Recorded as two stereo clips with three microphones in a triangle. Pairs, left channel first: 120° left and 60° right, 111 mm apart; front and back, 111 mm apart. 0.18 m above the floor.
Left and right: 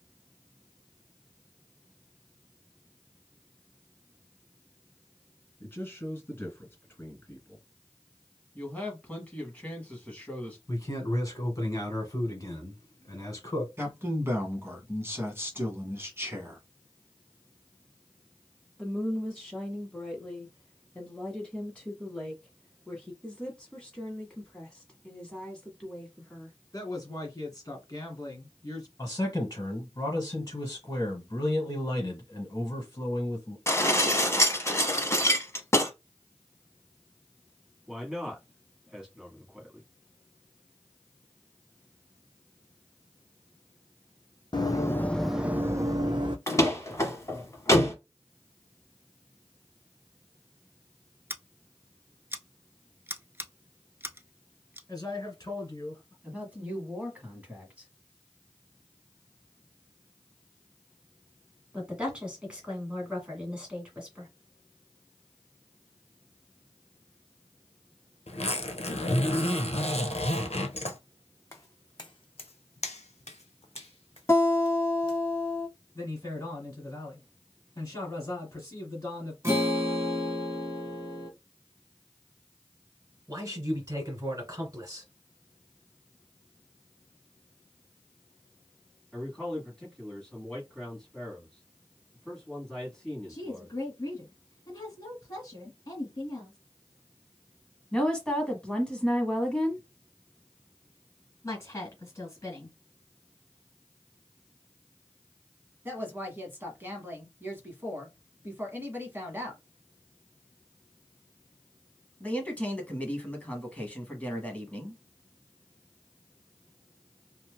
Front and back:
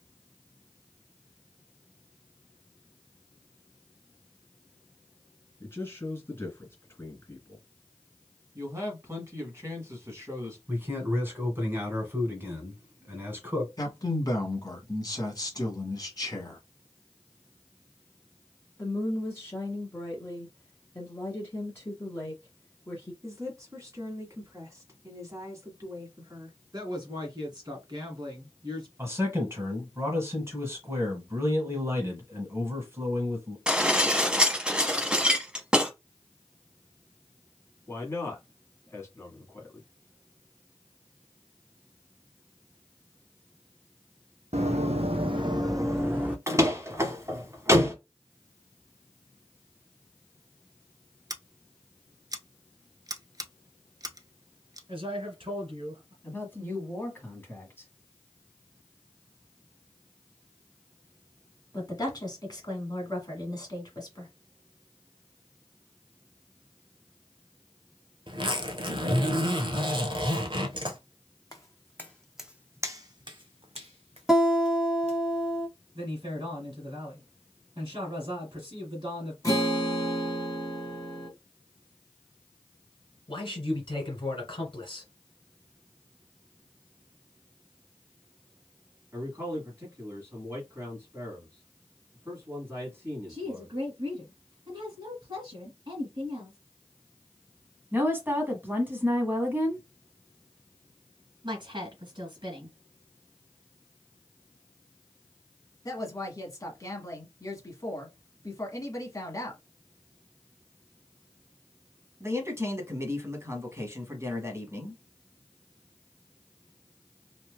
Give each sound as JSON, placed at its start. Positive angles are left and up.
{"t": 5.6, "sound": "a man speaking", "azimuth_deg": 55, "distance_m": 2.0}
{"t": 8.6, "sound": "a man speaking", "azimuth_deg": 180, "distance_m": 1.1}
{"t": 10.7, "sound": "a man speaking", "azimuth_deg": 130, "distance_m": 1.3}
{"t": 13.8, "sound": "a man speaking", "azimuth_deg": -5, "distance_m": 1.2}
{"t": 18.8, "sound": "a woman speaking", "azimuth_deg": 55, "distance_m": 1.2}
{"t": 23.2, "sound": "a woman speaking", "azimuth_deg": -170, "distance_m": 1.7}
{"t": 26.7, "sound": "a woman speaking", "azimuth_deg": 155, "distance_m": 1.9}
{"t": 29.0, "sound": "a man speaking", "azimuth_deg": 135, "distance_m": 1.6}
{"t": 33.7, "sound": "dishes clattering", "azimuth_deg": 110, "distance_m": 0.8}
{"t": 37.9, "sound": "a man speaking", "azimuth_deg": 20, "distance_m": 1.6}
{"t": 44.5, "sound": "running footsteps", "azimuth_deg": 170, "distance_m": 0.6}
{"t": 46.5, "sound": "a door slam", "azimuth_deg": 150, "distance_m": 1.1}
{"t": 51.3, "sound": "scissors", "azimuth_deg": -130, "distance_m": 0.6}
{"t": 54.9, "sound": "a man speaking", "azimuth_deg": 170, "distance_m": 1.8}
{"t": 56.2, "sound": "a man speaking", "azimuth_deg": -10, "distance_m": 1.3}
{"t": 61.7, "sound": "a woman speaking", "azimuth_deg": 15, "distance_m": 2.0}
{"t": 68.3, "sound": "a zipper", "azimuth_deg": 140, "distance_m": 0.9}
{"t": 71.5, "sound": "footsteps", "azimuth_deg": 60, "distance_m": 0.9}
{"t": 74.3, "sound": "a guitar", "azimuth_deg": 100, "distance_m": 0.8}
{"t": 76.0, "sound": "a man speaking", "azimuth_deg": 160, "distance_m": 1.8}
{"t": 79.4, "sound": "a guitar", "azimuth_deg": -20, "distance_m": 1.6}
{"t": 83.3, "sound": "a man speaking", "azimuth_deg": -10, "distance_m": 1.8}
{"t": 89.1, "sound": "a man speaking", "azimuth_deg": -160, "distance_m": 1.4}
{"t": 93.3, "sound": "a woman speaking", "azimuth_deg": 155, "distance_m": 1.6}
{"t": 97.9, "sound": "a woman speaking", "azimuth_deg": -175, "distance_m": 1.3}
{"t": 101.4, "sound": "a woman speaking", "azimuth_deg": 175, "distance_m": 2.0}
{"t": 105.8, "sound": "a woman speaking", "azimuth_deg": -5, "distance_m": 1.3}
{"t": 112.2, "sound": "a man speaking", "azimuth_deg": 180, "distance_m": 1.1}